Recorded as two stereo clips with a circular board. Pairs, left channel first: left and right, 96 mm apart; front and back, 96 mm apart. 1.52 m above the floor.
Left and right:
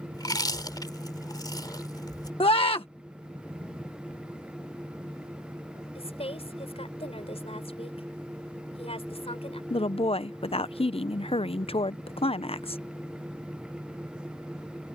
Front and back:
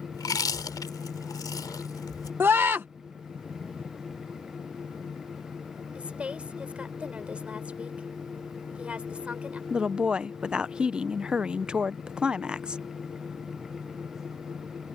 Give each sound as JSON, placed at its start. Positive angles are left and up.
{"t": 0.1, "sound": "chewing", "azimuth_deg": 45}
{"t": 2.4, "sound": "a scream", "azimuth_deg": 115}
{"t": 6.0, "sound": "a woman speaking", "azimuth_deg": 100}
{"t": 9.7, "sound": "a woman speaking", "azimuth_deg": 100}